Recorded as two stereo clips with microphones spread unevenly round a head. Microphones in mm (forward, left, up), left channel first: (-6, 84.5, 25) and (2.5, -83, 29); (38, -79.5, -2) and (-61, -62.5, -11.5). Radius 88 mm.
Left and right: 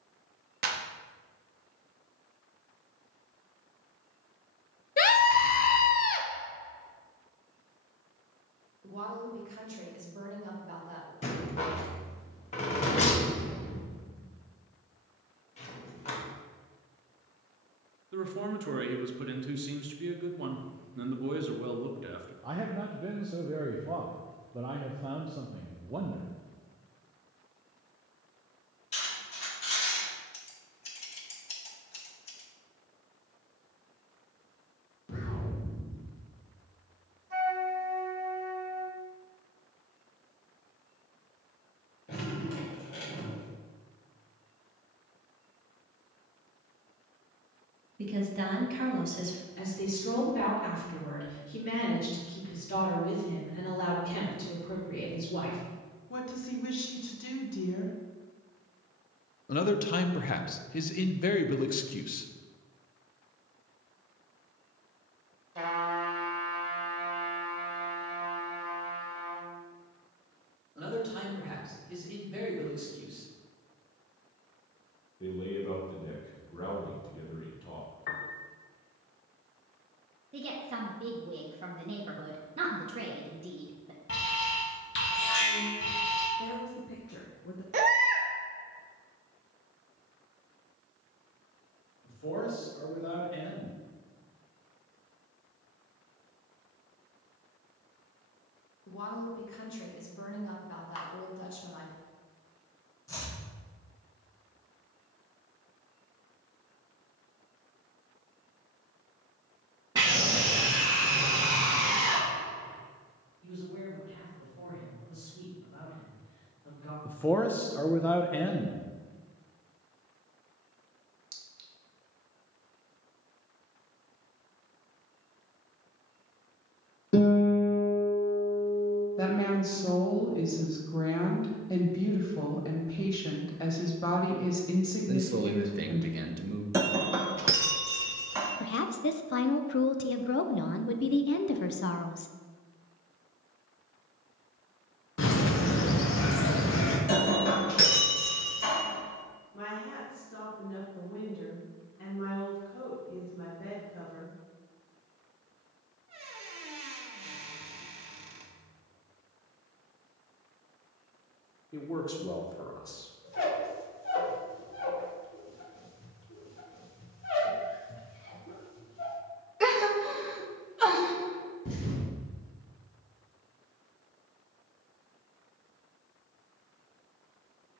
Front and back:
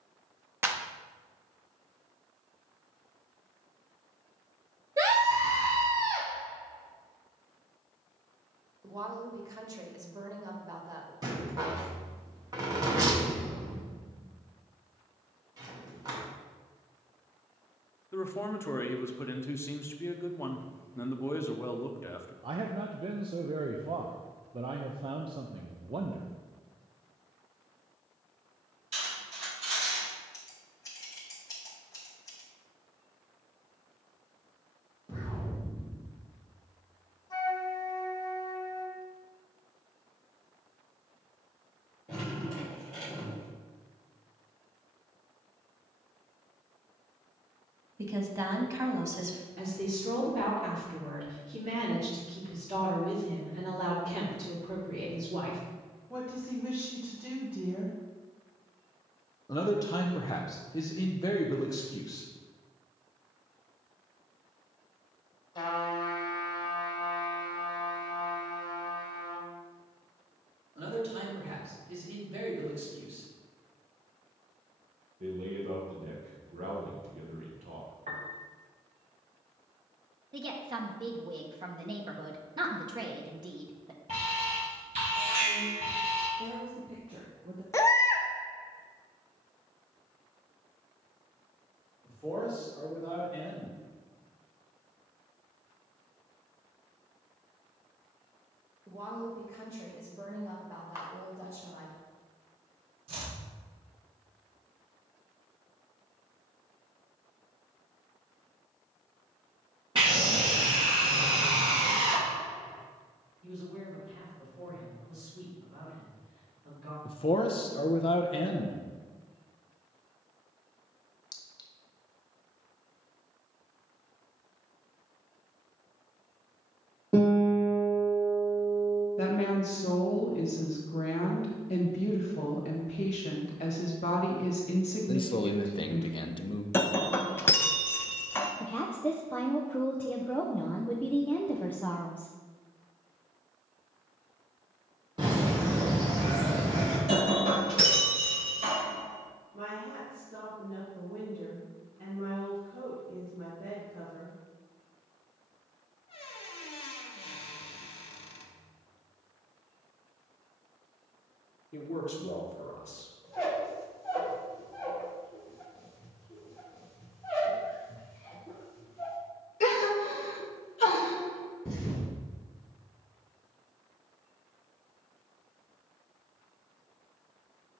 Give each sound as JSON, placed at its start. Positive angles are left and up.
{"t": 0.6, "sound": "a clap", "azimuth_deg": -120, "distance_m": 0.7}
{"t": 5.0, "sound": "a scream", "azimuth_deg": 110, "distance_m": 0.6}
{"t": 8.8, "sound": "a woman speaking", "azimuth_deg": -135, "distance_m": 1.5}
{"t": 11.2, "sound": "a rattle", "azimuth_deg": 125, "distance_m": 0.8}
{"t": 18.1, "sound": "a man speaking", "azimuth_deg": -75, "distance_m": 0.7}
{"t": 22.4, "sound": "a man speaking", "azimuth_deg": -150, "distance_m": 0.5}
{"t": 28.9, "sound": "cutlery clinking", "azimuth_deg": 145, "distance_m": 1.7}
{"t": 30.3, "sound": "scissors", "azimuth_deg": 45, "distance_m": 0.9}
{"t": 35.1, "sound": "an explosion", "azimuth_deg": 100, "distance_m": 1.7}
{"t": 37.3, "sound": "a flute", "azimuth_deg": -50, "distance_m": 1.1}
{"t": 42.1, "sound": "dripping", "azimuth_deg": 120, "distance_m": 3.0}
{"t": 48.0, "sound": "a woman speaking", "azimuth_deg": -130, "distance_m": 1.6}
{"t": 49.6, "sound": "a woman speaking", "azimuth_deg": 130, "distance_m": 3.0}
{"t": 56.1, "sound": "a woman speaking", "azimuth_deg": 90, "distance_m": 1.1}
{"t": 59.5, "sound": "a man speaking", "azimuth_deg": 60, "distance_m": 0.5}
{"t": 65.5, "sound": "a trumpet", "azimuth_deg": -30, "distance_m": 1.7}
{"t": 70.8, "sound": "a man speaking", "azimuth_deg": -170, "distance_m": 2.5}
{"t": 75.2, "sound": "a man speaking", "azimuth_deg": 155, "distance_m": 1.2}
{"t": 78.1, "sound": "a piano", "azimuth_deg": 130, "distance_m": 0.7}
{"t": 80.3, "sound": "a woman speaking", "azimuth_deg": -145, "distance_m": 0.8}
{"t": 84.1, "sound": "an alarm", "azimuth_deg": 115, "distance_m": 1.7}
{"t": 86.4, "sound": "a woman speaking", "azimuth_deg": 120, "distance_m": 0.7}
{"t": 87.7, "sound": "a baby crying", "azimuth_deg": -55, "distance_m": 0.8}
{"t": 92.0, "sound": "a man speaking", "azimuth_deg": 90, "distance_m": 2.5}
{"t": 98.9, "sound": "a woman speaking", "azimuth_deg": 95, "distance_m": 1.6}
{"t": 101.0, "sound": "a camera shutter", "azimuth_deg": 120, "distance_m": 1.3}
{"t": 103.1, "sound": "chopping", "azimuth_deg": 160, "distance_m": 1.2}
{"t": 110.0, "sound": "a scream", "azimuth_deg": -155, "distance_m": 1.1}
{"t": 113.4, "sound": "a man speaking", "azimuth_deg": 145, "distance_m": 3.0}
{"t": 117.0, "sound": "a man speaking", "azimuth_deg": 15, "distance_m": 0.5}
{"t": 121.3, "sound": "a clink", "azimuth_deg": -55, "distance_m": 1.0}
{"t": 127.1, "sound": "a guitar", "azimuth_deg": 95, "distance_m": 1.8}
{"t": 129.2, "sound": "a woman speaking", "azimuth_deg": 25, "distance_m": 1.2}
{"t": 135.1, "sound": "a man speaking", "azimuth_deg": -50, "distance_m": 0.6}
{"t": 136.7, "sound": "breaking glass", "azimuth_deg": -35, "distance_m": 0.5}
{"t": 138.6, "sound": "a woman speaking", "azimuth_deg": 75, "distance_m": 0.5}
{"t": 145.2, "sound": "a bird", "azimuth_deg": 105, "distance_m": 0.8}
{"t": 147.1, "sound": "breaking glass", "azimuth_deg": 135, "distance_m": 3.0}
{"t": 149.5, "sound": "a woman speaking", "azimuth_deg": 125, "distance_m": 2.0}
{"t": 156.1, "sound": "a squeak", "azimuth_deg": -30, "distance_m": 0.8}
{"t": 161.7, "sound": "a man speaking", "azimuth_deg": 25, "distance_m": 1.0}
{"t": 163.2, "sound": "a squeak", "azimuth_deg": 75, "distance_m": 1.8}
{"t": 169.6, "sound": "a gasp", "azimuth_deg": 0, "distance_m": 0.9}
{"t": 171.7, "sound": "a thud", "azimuth_deg": 65, "distance_m": 1.7}